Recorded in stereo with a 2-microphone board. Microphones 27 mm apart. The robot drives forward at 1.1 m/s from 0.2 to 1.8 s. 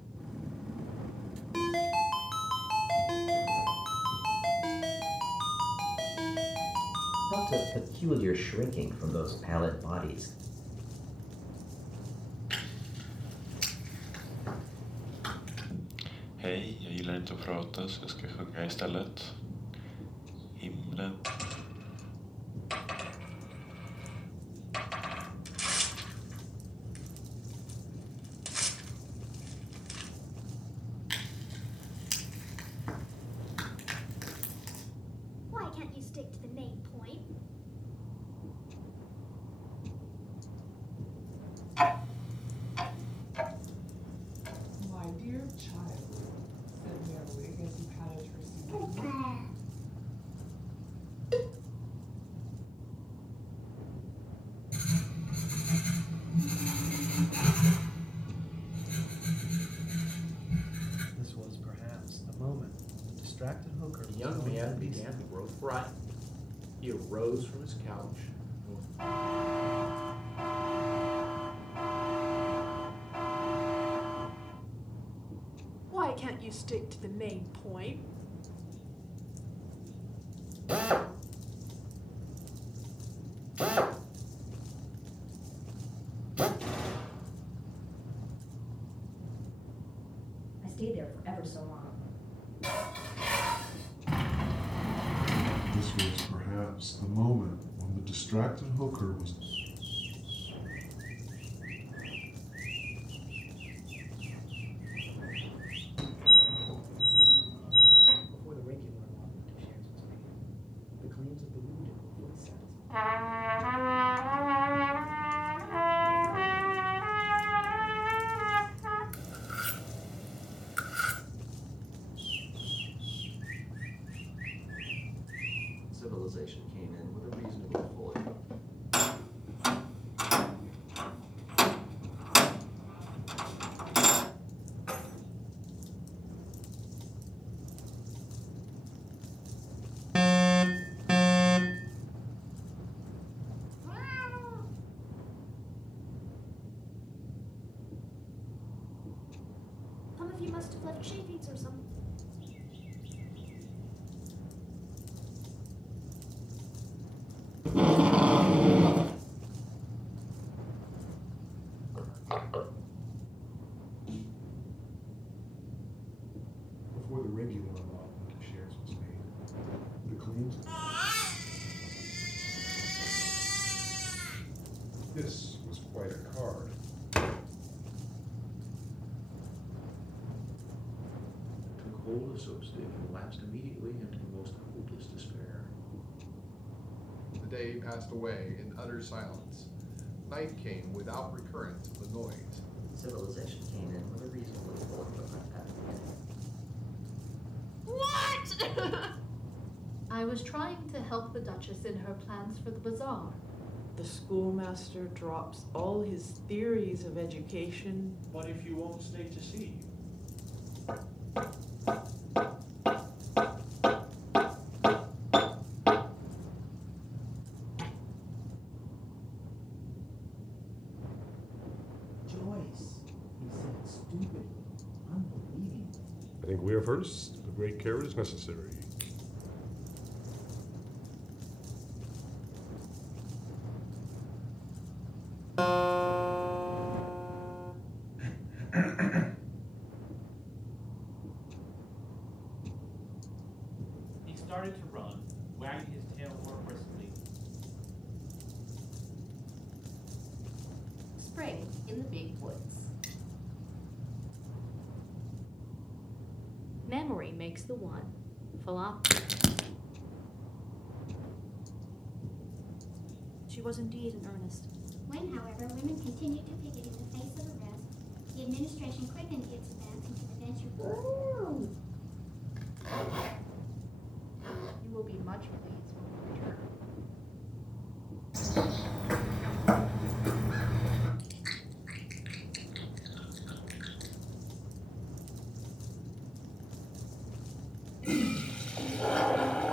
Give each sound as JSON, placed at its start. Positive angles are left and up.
{"t": 1.5, "sound": "a ringtone", "side_deg": 5, "distance_m": 0.9}
{"t": 7.3, "sound": "a man speaking", "side_deg": 50, "distance_m": 1.2}
{"t": 12.5, "sound": "tearing paper", "side_deg": 40, "distance_m": 6.0}
{"t": 15.7, "sound": "singing", "side_deg": 10, "distance_m": 0.9}
{"t": 21.2, "sound": "a dropped coin", "side_deg": 10, "distance_m": 4.5}
{"t": 25.4, "sound": "tearing paper", "side_deg": -10, "distance_m": 1.4}
{"t": 31.1, "sound": "tearing paper", "side_deg": 10, "distance_m": 3.0}
{"t": 35.5, "sound": "a woman speaking", "side_deg": 25, "distance_m": 1.3}
{"t": 41.8, "sound": "ticking", "side_deg": 25, "distance_m": 1.3}
{"t": 43.3, "sound": "ticking", "side_deg": 35, "distance_m": 1.3}
{"t": 44.8, "sound": "a woman speaking", "side_deg": 30, "distance_m": 6.0}
{"t": 48.7, "sound": "a child speaking", "side_deg": 55, "distance_m": 6.0}
{"t": 51.3, "sound": "a cowbell", "side_deg": -25, "distance_m": 1.4}
{"t": 54.7, "sound": "writing", "side_deg": 60, "distance_m": 3.5}
{"t": 61.1, "sound": "a man speaking", "side_deg": -55, "distance_m": 1.4}
{"t": 64.1, "sound": "a man speaking", "side_deg": -15, "distance_m": 1.2}
{"t": 69.0, "sound": "a buzzer", "side_deg": 40, "distance_m": 5.5}
{"t": 75.9, "sound": "a woman speaking", "side_deg": 5, "distance_m": 1.0}
{"t": 80.7, "sound": "a drill", "side_deg": -60, "distance_m": 1.2}
{"t": 86.6, "sound": "a gunshot", "side_deg": 35, "distance_m": 5.5}
{"t": 90.6, "sound": "a woman speaking", "side_deg": 45, "distance_m": 5.5}
{"t": 92.6, "sound": "dishes clattering", "side_deg": 45, "distance_m": 4.5}
{"t": 94.1, "sound": "a sliding door", "side_deg": -5, "distance_m": 0.5}
{"t": 95.7, "sound": "a man speaking", "side_deg": 30, "distance_m": 3.0}
{"t": 99.4, "sound": "a bird", "side_deg": 10, "distance_m": 5.0}
{"t": 106.0, "sound": "a fire alarm", "side_deg": 10, "distance_m": 3.0}
{"t": 108.3, "sound": "a man speaking", "side_deg": -35, "distance_m": 1.7}
{"t": 112.9, "sound": "a trumpet", "side_deg": -45, "distance_m": 1.2}
{"t": 119.1, "sound": "cutlery clinking", "side_deg": 0, "distance_m": 1.2}
{"t": 122.2, "sound": "a bird", "side_deg": 30, "distance_m": 3.5}
{"t": 125.9, "sound": "a man speaking", "side_deg": -5, "distance_m": 3.0}
{"t": 127.3, "sound": "running footsteps", "side_deg": 20, "distance_m": 3.5}
{"t": 128.9, "sound": "a rattle", "side_deg": -15, "distance_m": 0.6}
{"t": 134.9, "sound": "keys jangling", "side_deg": 25, "distance_m": 2.0}
{"t": 140.2, "sound": "an alarm", "side_deg": -35, "distance_m": 1.1}
{"t": 143.8, "sound": "a cat meowing", "side_deg": -60, "distance_m": 1.7}
{"t": 150.2, "sound": "a woman speaking", "side_deg": -15, "distance_m": 1.5}
{"t": 151.9, "sound": "a bird", "side_deg": 35, "distance_m": 2.5}
{"t": 157.7, "sound": "tape being pulled", "side_deg": -55, "distance_m": 1.3}
{"t": 161.9, "sound": "crushing", "side_deg": 25, "distance_m": 2.5}
{"t": 164.1, "sound": "a snare drum", "side_deg": 35, "distance_m": 2.0}
{"t": 166.9, "sound": "a man speaking", "side_deg": 35, "distance_m": 3.5}
{"t": 170.7, "sound": "a baby crying", "side_deg": 25, "distance_m": 2.5}
{"t": 175.1, "sound": "a man speaking", "side_deg": 50, "distance_m": 6.5}
{"t": 177.1, "sound": "a door slam", "side_deg": 50, "distance_m": 0.7}
{"t": 181.7, "sound": "a man speaking", "side_deg": 25, "distance_m": 5.0}
{"t": 187.4, "sound": "a man speaking", "side_deg": 35, "distance_m": 1.7}
{"t": 193.0, "sound": "a man speaking", "side_deg": -15, "distance_m": 4.0}
{"t": 197.9, "sound": "laughter", "side_deg": 0, "distance_m": 1.0}
{"t": 200.1, "sound": "a woman speaking", "side_deg": 45, "distance_m": 1.5}
{"t": 204.0, "sound": "a woman speaking", "side_deg": -5, "distance_m": 1.4}
{"t": 208.3, "sound": "a man speaking", "side_deg": 50, "distance_m": 6.0}
{"t": 210.9, "sound": "hammering", "side_deg": 45, "distance_m": 6.0}
{"t": 217.8, "sound": "tapping", "side_deg": 35, "distance_m": 5.0}
{"t": 222.3, "sound": "a man speaking", "side_deg": 35, "distance_m": 4.5}
{"t": 226.4, "sound": "a man speaking", "side_deg": -25, "distance_m": 0.8}
{"t": 229.0, "sound": "scissors", "side_deg": 80, "distance_m": 1.1}
{"t": 235.6, "sound": "a guitar", "side_deg": -10, "distance_m": 1.2}
{"t": 238.2, "sound": "throat clearing", "side_deg": 40, "distance_m": 3.0}
{"t": 244.2, "sound": "a man speaking", "side_deg": 25, "distance_m": 3.5}
{"t": 251.2, "sound": "a woman speaking", "side_deg": -60, "distance_m": 2.0}
{"t": 253.0, "sound": "cutlery clinking", "side_deg": -50, "distance_m": 3.5}
{"t": 256.9, "sound": "a woman speaking", "side_deg": -15, "distance_m": 0.9}
{"t": 259.0, "sound": "a crack", "side_deg": -25, "distance_m": 0.6}
{"t": 263.5, "sound": "a woman speaking", "side_deg": 10, "distance_m": 0.8}
{"t": 265.1, "sound": "a woman speaking", "side_deg": 0, "distance_m": 4.5}
{"t": 270.8, "sound": "a cat meowing", "side_deg": -20, "distance_m": 2.5}
{"t": 272.6, "sound": "a zipper", "side_deg": 40, "distance_m": 1.9}
{"t": 274.8, "sound": "a woman speaking", "side_deg": -45, "distance_m": 1.7}
{"t": 278.3, "sound": "a bird", "side_deg": 5, "distance_m": 4.5}
{"t": 281.2, "sound": "chewing", "side_deg": 10, "distance_m": 1.7}
{"t": 288.0, "sound": "a toilet flushing", "side_deg": 45, "distance_m": 1.6}